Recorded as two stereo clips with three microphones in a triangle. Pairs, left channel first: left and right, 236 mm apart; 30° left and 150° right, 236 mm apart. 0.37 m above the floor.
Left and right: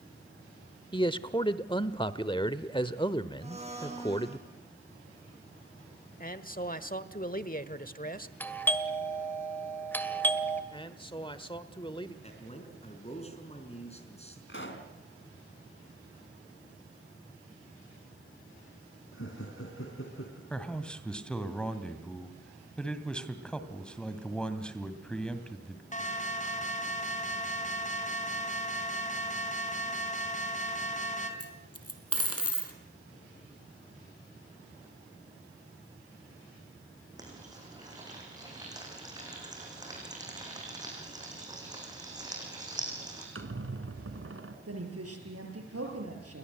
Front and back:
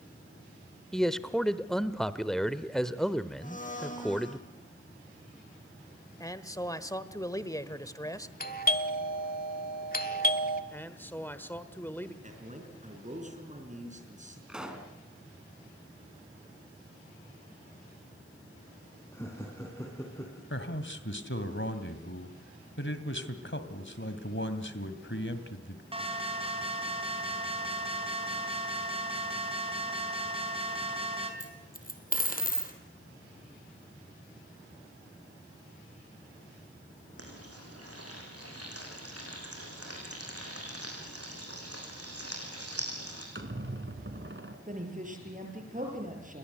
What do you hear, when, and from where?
0.9 s a man speaking: 115° left, 0.9 m
3.4 s a blender: 30° right, 3.5 m
6.2 s a man speaking: 95° left, 1.2 m
8.4 s a doorbell: 15° left, 1.6 m
10.7 s a man speaking: 95° left, 1.4 m
12.2 s a man speaking: 155° left, 4.5 m
14.5 s a pop: 125° left, 3 m
19.1 s laughter: 110° left, 3.5 m
20.5 s a man speaking: 5° left, 2.5 m
25.9 s an alarm: 145° left, 4 m
31.4 s a dropped coin: 80° left, 3 m
37.2 s frying: 165° right, 7 m
43.4 s a squeak: 115° right, 2.5 m
44.7 s a woman speaking: 95° right, 7 m